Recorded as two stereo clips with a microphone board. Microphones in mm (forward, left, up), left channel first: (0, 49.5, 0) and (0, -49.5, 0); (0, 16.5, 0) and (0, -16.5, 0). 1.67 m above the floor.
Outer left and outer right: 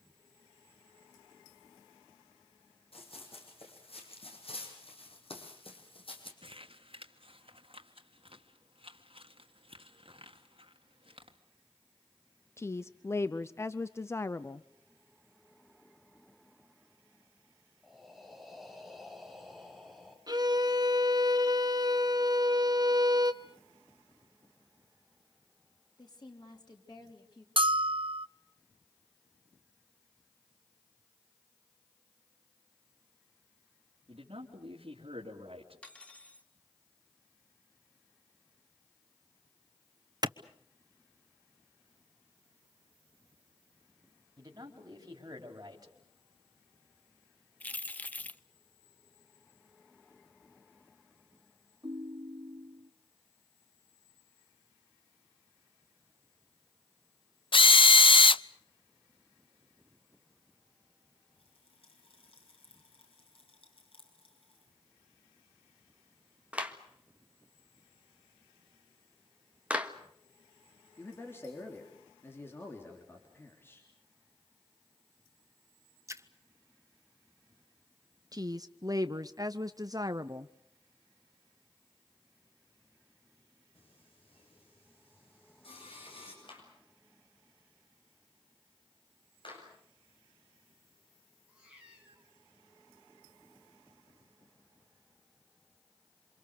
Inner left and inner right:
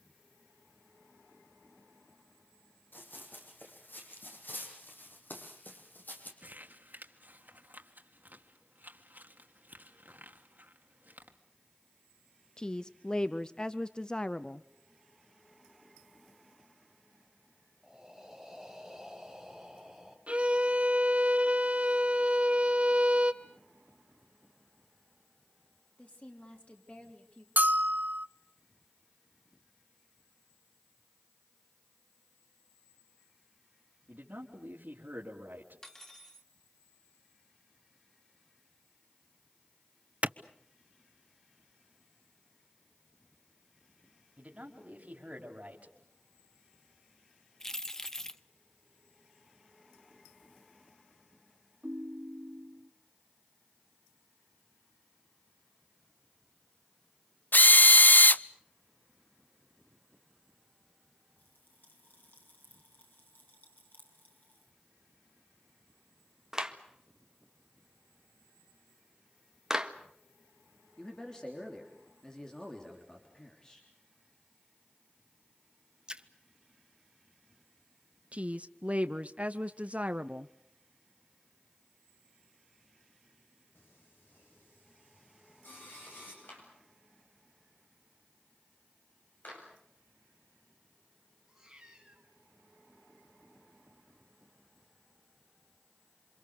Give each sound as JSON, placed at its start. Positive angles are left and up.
{"t": 2.9, "sound": "running footsteps", "side_deg": 75, "distance_m": 6.0}
{"t": 6.4, "sound": "crumpling", "side_deg": -70, "distance_m": 1.7}
{"t": 12.6, "sound": "a woman speaking", "side_deg": 25, "distance_m": 0.6}
{"t": 17.8, "sound": "breathing", "side_deg": 0, "distance_m": 3.5}
{"t": 20.3, "sound": "a violin", "side_deg": -45, "distance_m": 1.4}
{"t": 26.0, "sound": "a woman speaking", "side_deg": 45, "distance_m": 3.5}
{"t": 27.6, "sound": "a bell", "side_deg": -60, "distance_m": 0.7}
{"t": 34.1, "sound": "a man speaking", "side_deg": -70, "distance_m": 3.0}
{"t": 35.8, "sound": "cutlery clinking", "side_deg": 10, "distance_m": 2.5}
{"t": 40.2, "sound": "a clap", "side_deg": -45, "distance_m": 0.9}
{"t": 44.4, "sound": "a man speaking", "side_deg": -40, "distance_m": 5.0}
{"t": 47.6, "sound": "keys jangling", "side_deg": 15, "distance_m": 0.7}
{"t": 51.8, "sound": "a ringtone", "side_deg": -60, "distance_m": 1.9}
{"t": 57.5, "sound": "a drill", "side_deg": 60, "distance_m": 0.5}
{"t": 61.4, "sound": "a pop", "side_deg": 70, "distance_m": 6.5}
{"t": 66.5, "sound": "a clap", "side_deg": -15, "distance_m": 1.6}
{"t": 71.0, "sound": "a man speaking", "side_deg": 25, "distance_m": 3.5}
{"t": 76.1, "sound": "a splash", "side_deg": -30, "distance_m": 0.9}
{"t": 78.3, "sound": "a woman speaking", "side_deg": -40, "distance_m": 0.7}
{"t": 83.8, "sound": "singing", "side_deg": 70, "distance_m": 9.5}
{"t": 86.4, "sound": "a clap", "side_deg": 60, "distance_m": 8.5}
{"t": 91.5, "sound": "a cat meowing", "side_deg": -10, "distance_m": 5.5}